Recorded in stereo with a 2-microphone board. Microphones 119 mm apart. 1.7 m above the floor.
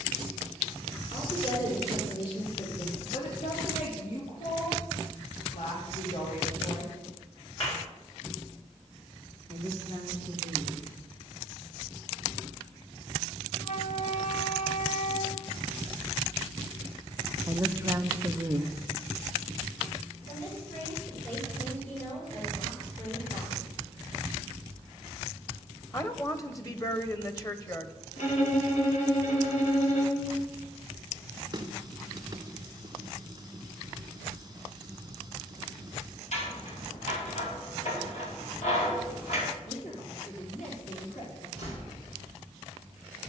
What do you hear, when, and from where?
1.1 s a woman speaking: 45° left (ahead or behind), 5 m
3.0 s a woman speaking: 70° left (ahead or behind), 3 m
7.6 s a clap: 55° left (ahead or behind), 3 m
9.5 s a woman speaking: 40° left (ahead or behind), 2.5 m
13.6 s a flute: 70° left (ahead or behind), 0.6 m
17.5 s a woman speaking: 25° right (ahead or behind), 0.7 m
20.3 s a woman speaking: 70° left (ahead or behind), 8 m
25.9 s a woman speaking: 30° left (ahead or behind), 1.2 m
28.2 s a violin: 70° left (ahead or behind), 3.5 m
31.5 s a running tap: 35° right (ahead or behind), 1.0 m
36.3 s scissors: 65° left (ahead or behind), 4.5 m
39.7 s a woman speaking: 75° left (ahead or behind), 4 m
41.6 s a door slam: 60° left (ahead or behind), 4 m